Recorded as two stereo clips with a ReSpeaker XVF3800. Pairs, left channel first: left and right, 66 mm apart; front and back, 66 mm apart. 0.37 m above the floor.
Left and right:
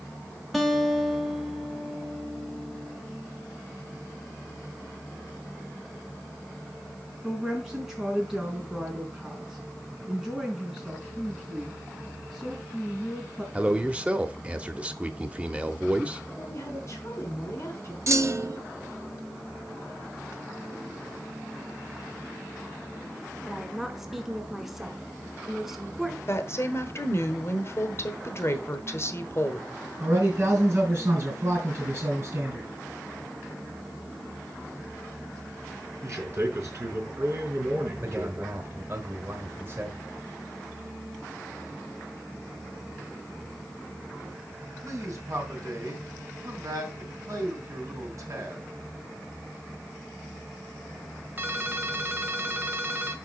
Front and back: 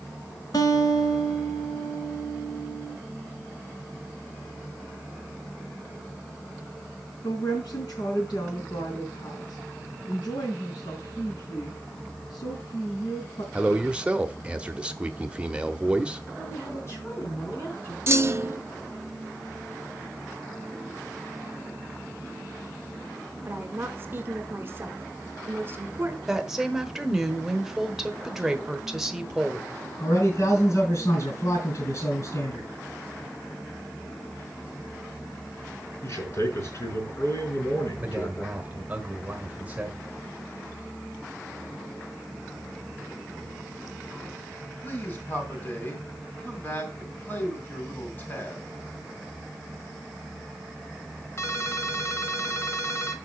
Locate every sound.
0.5 s a guitar: straight ahead, 1.4 m
7.2 s a woman speaking: 5° right, 3.5 m
13.5 s a man speaking: 130° right, 0.9 m
16.4 s a woman speaking: 45° left, 4 m
18.1 s a clunk: 130° right, 0.5 m
23.4 s a woman speaking: 170° right, 1.3 m
26.3 s a woman speaking: 100° left, 1.1 m
30.0 s a man speaking: 40° right, 4.5 m
36.0 s a man speaking: 45° right, 4.5 m
38.0 s a man speaking: 120° right, 1.4 m
44.8 s a man speaking: 55° right, 3 m
51.4 s a ringtone: 35° right, 1.5 m